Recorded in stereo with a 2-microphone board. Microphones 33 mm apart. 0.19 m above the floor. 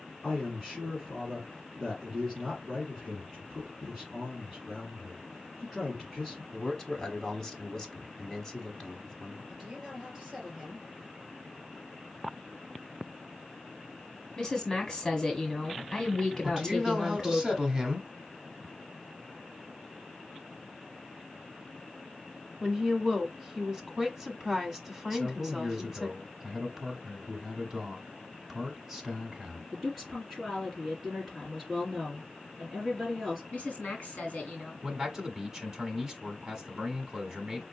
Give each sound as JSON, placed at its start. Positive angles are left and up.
{"t": 0.2, "sound": "a man speaking", "side_deg": -10, "distance_m": 2.0}
{"t": 6.5, "sound": "a man speaking", "side_deg": 15, "distance_m": 1.0}
{"t": 9.5, "sound": "a man speaking", "side_deg": -10, "distance_m": 3.0}
{"t": 14.4, "sound": "a woman speaking", "side_deg": 20, "distance_m": 1.4}
{"t": 16.4, "sound": "a man speaking", "side_deg": -30, "distance_m": 1.3}
{"t": 22.6, "sound": "a woman speaking", "side_deg": -15, "distance_m": 1.0}
{"t": 25.1, "sound": "a man speaking", "side_deg": -20, "distance_m": 1.3}
{"t": 29.7, "sound": "a woman speaking", "side_deg": -5, "distance_m": 3.5}
{"t": 33.5, "sound": "a woman speaking", "side_deg": 45, "distance_m": 1.8}
{"t": 34.8, "sound": "a man speaking", "side_deg": -20, "distance_m": 1.1}